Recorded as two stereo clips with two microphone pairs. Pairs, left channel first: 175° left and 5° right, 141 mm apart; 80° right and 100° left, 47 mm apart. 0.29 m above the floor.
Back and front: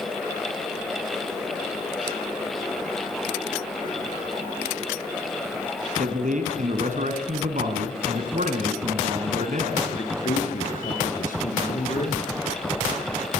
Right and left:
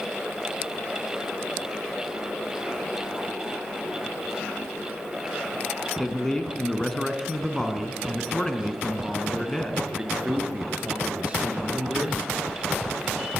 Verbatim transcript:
The belief in the resurrection of the body and accordingly from the body again.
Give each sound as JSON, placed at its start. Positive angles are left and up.
{"t": 6.0, "sound": "a man speaking", "azimuth_deg": 0, "distance_m": 3.0}
{"t": 9.9, "sound": "a man speaking", "azimuth_deg": 155, "distance_m": 5.0}